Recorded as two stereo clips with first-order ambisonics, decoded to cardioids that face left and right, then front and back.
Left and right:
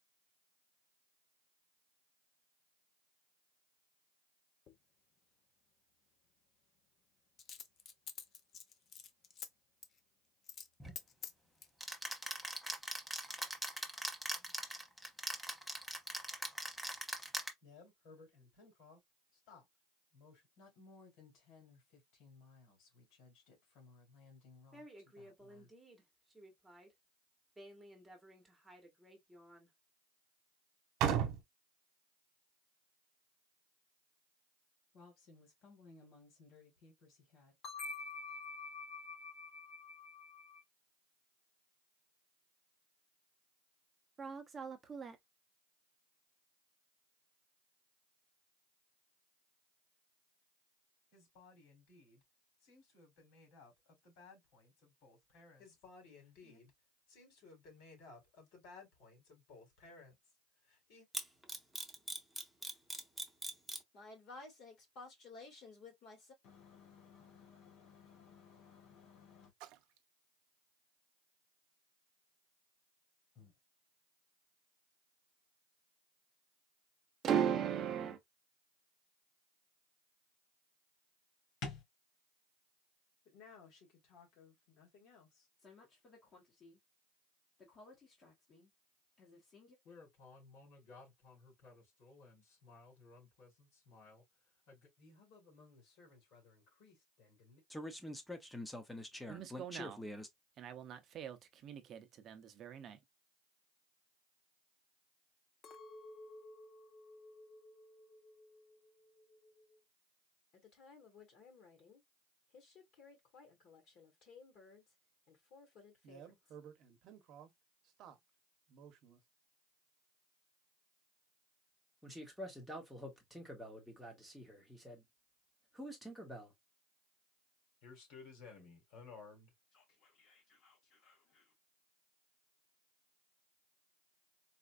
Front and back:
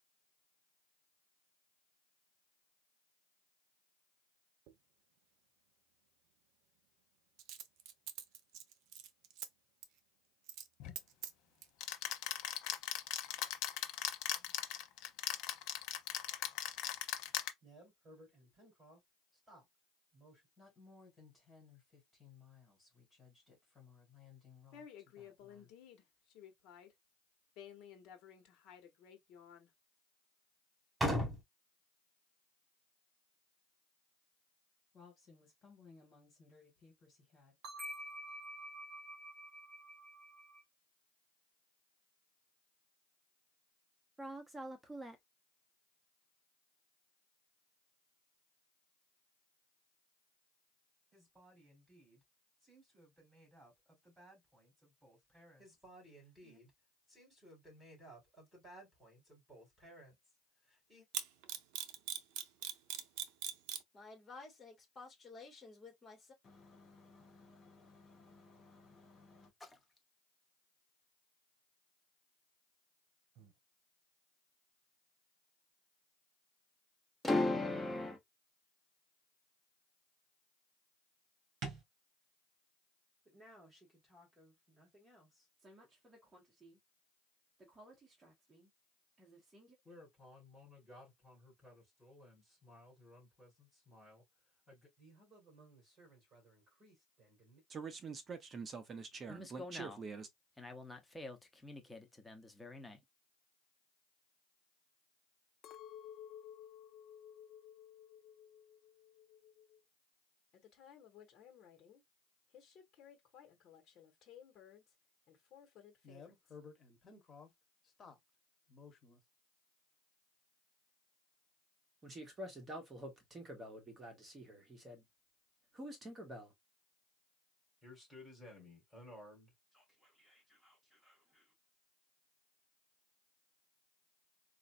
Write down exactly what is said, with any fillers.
Neb, Herbert, and Pencroft stopped, motion. Not more than ten or fifteen miles, we judged it from our landing rock. Very agreeable indeed, she replied, vainly endeavouring to hide a great yawn. Robson was fumbling among some dirty papers he had. Frogs a la poulette. His body, indeed, seems to have been made up of the bad points of both parents. His body, indeed, seems to have been made up of the bad points of both parents. He... My advice and expostulations with myself... But now she could talk of nothing else. So much for the quantity. The quality strikes me as if singular... Whereupon Mona got upon her pedestal and smiled her unpleasant smile. The hubbub among the servants rather increased than diminished. Sir Richmond stretched himself in his chair and blinked cheerfully at us. And I will not fail to communicate it to them this very night. At the time of which I am writing, his ship carried quite a collection of tame birds and four-footed favorites. Neb, Herbert, and Pencroft stopped, motionless. When she expressed a doubtful hope that Tinkerbell would be glad to see her, he said, "Who is Tinkerbell?" Here stood his enemy, unarmed.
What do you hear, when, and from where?
4.7 s a dropped coin: 145° left, 0.5 m
10.8 s ticking: straight ahead, 0.6 m
17.6 s a man speaking: 105° left, 3 m
20.6 s a woman speaking: 75° left, 2 m
24.7 s a woman speaking: 5° right, 1.2 m
31.0 s a door slam: 100° right, 1.2 m
34.9 s a woman speaking: 60° left, 1.7 m
37.6 s a bell: 140° left, 1.7 m
44.2 s a woman speaking: 120° right, 0.7 m
51.1 s a woman speaking: 100° left, 3 m
55.6 s a woman speaking: 90° left, 3 m
61.1 s a camera shutter: straight behind, 0.6 m
63.9 s a woman speaking: 65° left, 1.7 m
66.4 s a microwave: 65° left, 1.1 m
69.6 s a splash: 80° right, 0.5 m
73.3 s breathing: 145° left, 1.2 m
77.2 s a piano: 85° right, 0.6 m
81.6 s tapping: 135° left, 2 m
83.2 s a woman speaking: 105° left, 1.7 m
85.6 s a woman speaking: 115° left, 1.3 m
89.8 s a man speaking: 85° left, 2.5 m
95.0 s a man speaking: 120° left, 2 m
97.7 s a man speaking: 165° left, 0.6 m
99.3 s a man speaking: 85° right, 0.6 m
105.6 s a clink: 40° left, 0.7 m
110.5 s a woman speaking: 50° left, 1.3 m
116.0 s a man speaking: 65° right, 0.9 m
122.0 s a man speaking: 170° left, 1.1 m
127.8 s a man speaking: 90° left, 2.5 m
129.7 s whispering: 95° left, 1.4 m